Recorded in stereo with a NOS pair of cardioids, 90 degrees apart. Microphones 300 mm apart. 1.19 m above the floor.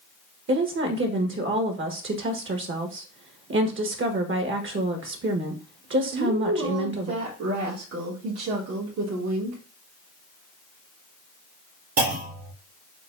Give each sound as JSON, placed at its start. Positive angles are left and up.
{"t": 0.5, "sound": "a woman speaking", "azimuth_deg": -40, "distance_m": 1.4}
{"t": 6.1, "sound": "a woman speaking", "azimuth_deg": -55, "distance_m": 1.6}
{"t": 12.0, "sound": "a clunk", "azimuth_deg": -55, "distance_m": 1.9}